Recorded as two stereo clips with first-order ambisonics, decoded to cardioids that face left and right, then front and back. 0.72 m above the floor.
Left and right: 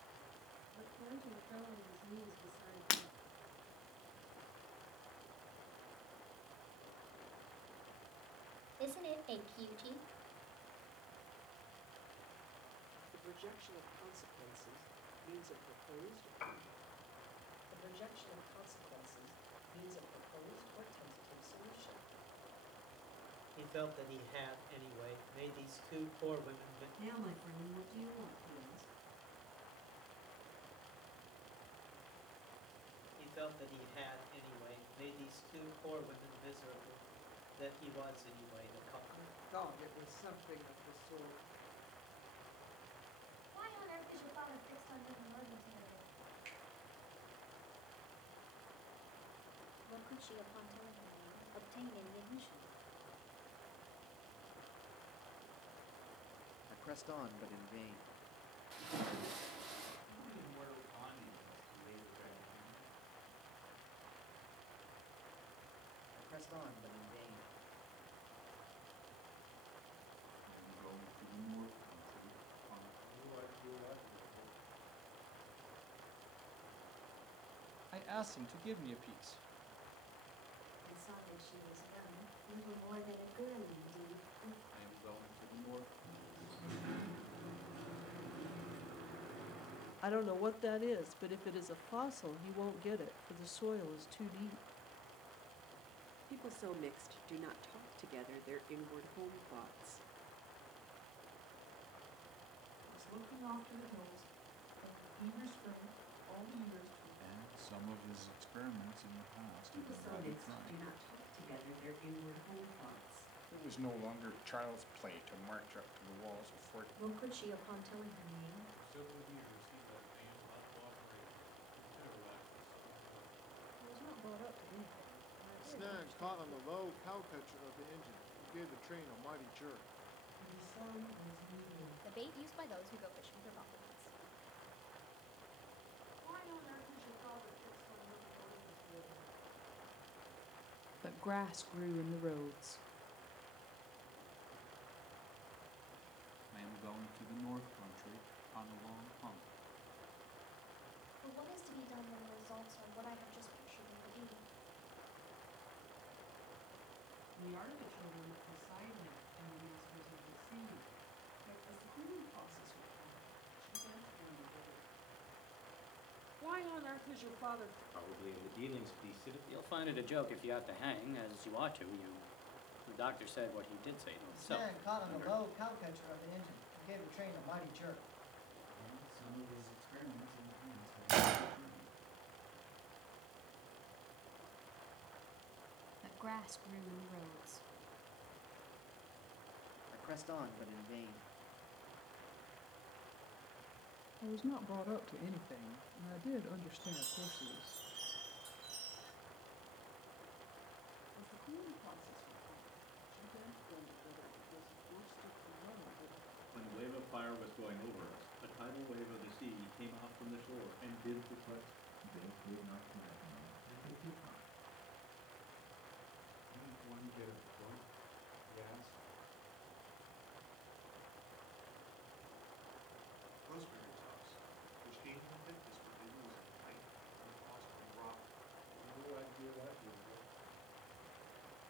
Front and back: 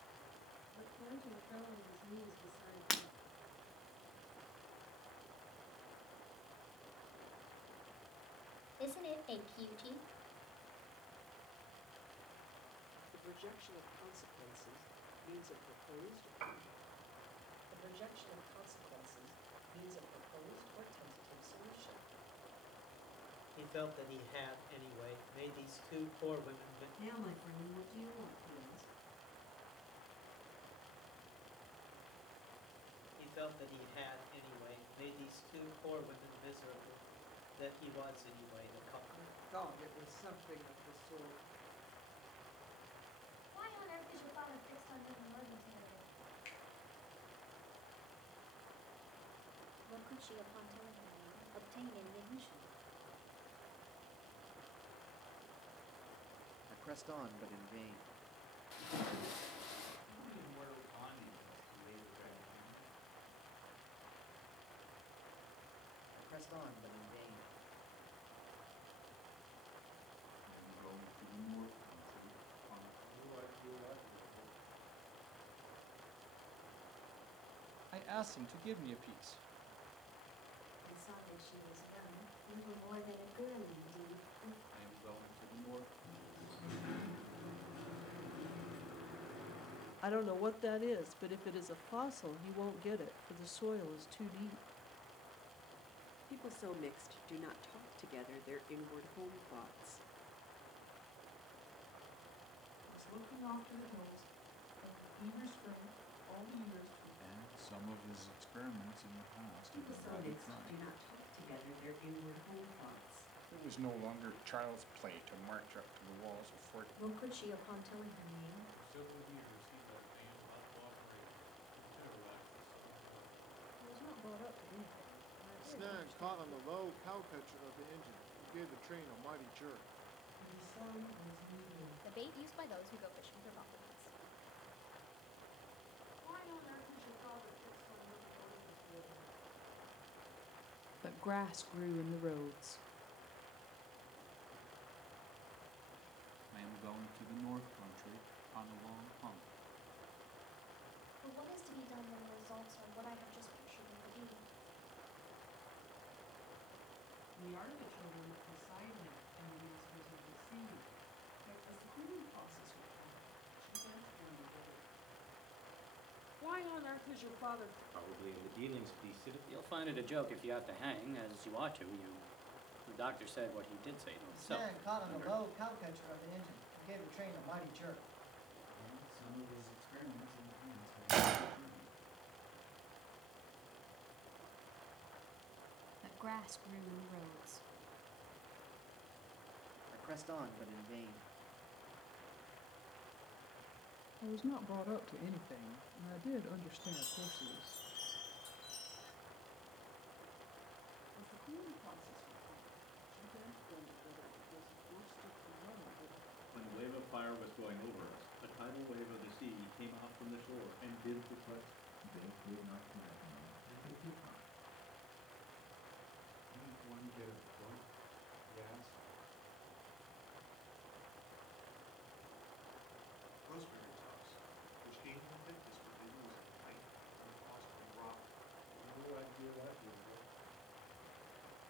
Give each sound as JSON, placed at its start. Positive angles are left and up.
{"t": 0.7, "sound": "a woman speaking", "azimuth_deg": -50, "distance_m": 5.0}
{"t": 2.9, "sound": "breaking glass", "azimuth_deg": 65, "distance_m": 1.3}
{"t": 8.8, "sound": "a woman speaking", "azimuth_deg": -50, "distance_m": 1.5}
{"t": 13.1, "sound": "a man speaking", "azimuth_deg": -35, "distance_m": 1.5}
{"t": 16.4, "sound": "a piano", "azimuth_deg": 130, "distance_m": 2.5}
{"t": 17.7, "sound": "a man speaking", "azimuth_deg": 125, "distance_m": 3.0}
{"t": 23.6, "sound": "a man speaking", "azimuth_deg": -35, "distance_m": 2.5}
{"t": 27.0, "sound": "a woman speaking", "azimuth_deg": -40, "distance_m": 6.5}
{"t": 33.2, "sound": "a man speaking", "azimuth_deg": 5, "distance_m": 3.5}
{"t": 39.1, "sound": "a woman speaking", "azimuth_deg": 80, "distance_m": 1.6}
{"t": 43.5, "sound": "a woman speaking", "azimuth_deg": -40, "distance_m": 5.5}
{"t": 46.5, "sound": "a finger snap", "azimuth_deg": -25, "distance_m": 6.0}
{"t": 49.9, "sound": "a woman speaking", "azimuth_deg": 110, "distance_m": 1.8}
{"t": 56.7, "sound": "a man speaking", "azimuth_deg": 100, "distance_m": 0.6}
{"t": 58.7, "sound": "a splash", "azimuth_deg": -10, "distance_m": 4.0}
{"t": 60.1, "sound": "a man speaking", "azimuth_deg": -20, "distance_m": 6.0}
{"t": 66.2, "sound": "a man speaking", "azimuth_deg": 0, "distance_m": 2.5}
{"t": 70.5, "sound": "a man speaking", "azimuth_deg": -50, "distance_m": 7.5}
{"t": 73.0, "sound": "a man speaking", "azimuth_deg": 95, "distance_m": 3.0}
{"t": 77.9, "sound": "a man speaking", "azimuth_deg": -150, "distance_m": 0.7}
{"t": 80.8, "sound": "a woman speaking", "azimuth_deg": -25, "distance_m": 5.0}
{"t": 84.7, "sound": "a man speaking", "azimuth_deg": 70, "distance_m": 2.0}
{"t": 86.0, "sound": "a sliding door", "azimuth_deg": -30, "distance_m": 7.0}
{"t": 90.0, "sound": "a woman speaking", "azimuth_deg": 45, "distance_m": 0.6}
{"t": 96.3, "sound": "a woman speaking", "azimuth_deg": -50, "distance_m": 0.7}
{"t": 102.9, "sound": "a woman speaking", "azimuth_deg": -25, "distance_m": 6.0}
{"t": 107.2, "sound": "a man speaking", "azimuth_deg": -80, "distance_m": 1.0}
{"t": 109.7, "sound": "a woman speaking", "azimuth_deg": -10, "distance_m": 7.0}
{"t": 113.5, "sound": "a man speaking", "azimuth_deg": 165, "distance_m": 1.1}
{"t": 117.0, "sound": "a woman speaking", "azimuth_deg": -40, "distance_m": 1.7}
{"t": 118.7, "sound": "a man speaking", "azimuth_deg": 25, "distance_m": 3.5}
{"t": 123.8, "sound": "a woman speaking", "azimuth_deg": -70, "distance_m": 0.9}
{"t": 125.6, "sound": "a man speaking", "azimuth_deg": 155, "distance_m": 0.6}
{"t": 130.4, "sound": "a woman speaking", "azimuth_deg": 60, "distance_m": 4.0}
{"t": 132.0, "sound": "a woman speaking", "azimuth_deg": 20, "distance_m": 1.0}
{"t": 136.2, "sound": "a woman speaking", "azimuth_deg": -40, "distance_m": 7.0}
{"t": 141.0, "sound": "a woman speaking", "azimuth_deg": 20, "distance_m": 0.5}
{"t": 146.5, "sound": "a man speaking", "azimuth_deg": 180, "distance_m": 1.1}
{"t": 151.2, "sound": "a woman speaking", "azimuth_deg": 50, "distance_m": 4.0}
{"t": 157.4, "sound": "a woman speaking", "azimuth_deg": -45, "distance_m": 5.0}
{"t": 161.7, "sound": "a woman speaking", "azimuth_deg": -15, "distance_m": 5.5}
{"t": 163.8, "sound": "a bell", "azimuth_deg": 130, "distance_m": 3.0}
{"t": 166.4, "sound": "a woman speaking", "azimuth_deg": -25, "distance_m": 1.5}
{"t": 167.9, "sound": "a man speaking", "azimuth_deg": 145, "distance_m": 2.0}
{"t": 169.5, "sound": "a man speaking", "azimuth_deg": 95, "distance_m": 1.2}
{"t": 174.3, "sound": "a man speaking", "azimuth_deg": 85, "distance_m": 4.5}
{"t": 178.8, "sound": "a man speaking", "azimuth_deg": -40, "distance_m": 6.5}
{"t": 181.1, "sound": "a gunshot", "azimuth_deg": -125, "distance_m": 0.6}
{"t": 186.0, "sound": "a woman speaking", "azimuth_deg": -145, "distance_m": 0.8}
{"t": 189.9, "sound": "a man speaking", "azimuth_deg": 95, "distance_m": 1.4}
{"t": 194.2, "sound": "a woman speaking", "azimuth_deg": 35, "distance_m": 0.6}
{"t": 196.8, "sound": "a chime", "azimuth_deg": -25, "distance_m": 6.5}
{"t": 201.2, "sound": "a woman speaking", "azimuth_deg": 70, "distance_m": 1.2}
{"t": 206.5, "sound": "a man speaking", "azimuth_deg": 10, "distance_m": 2.0}
{"t": 211.5, "sound": "a man speaking", "azimuth_deg": -40, "distance_m": 7.5}
{"t": 216.5, "sound": "a man speaking", "azimuth_deg": 75, "distance_m": 3.0}
{"t": 223.5, "sound": "a man speaking", "azimuth_deg": -20, "distance_m": 8.0}
{"t": 228.8, "sound": "a man speaking", "azimuth_deg": 0, "distance_m": 2.5}